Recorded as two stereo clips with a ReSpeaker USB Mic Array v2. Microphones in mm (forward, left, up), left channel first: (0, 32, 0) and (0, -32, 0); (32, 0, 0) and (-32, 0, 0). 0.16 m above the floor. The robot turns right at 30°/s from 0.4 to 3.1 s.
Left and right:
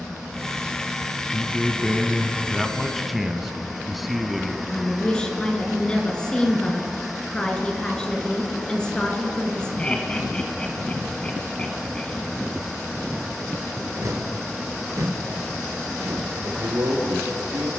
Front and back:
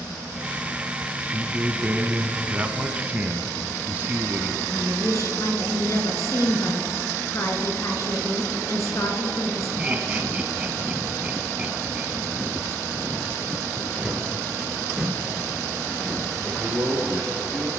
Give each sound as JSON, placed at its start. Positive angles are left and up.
{"t": 1.3, "sound": "a man speaking", "azimuth_deg": 130, "distance_m": 1.0}
{"t": 4.7, "sound": "a woman speaking", "azimuth_deg": 15, "distance_m": 2.5}
{"t": 9.8, "sound": "laughter", "azimuth_deg": 140, "distance_m": 1.1}
{"t": 14.0, "sound": "a whoosh", "azimuth_deg": -95, "distance_m": 2.5}
{"t": 16.4, "sound": "a man speaking", "azimuth_deg": -75, "distance_m": 3.5}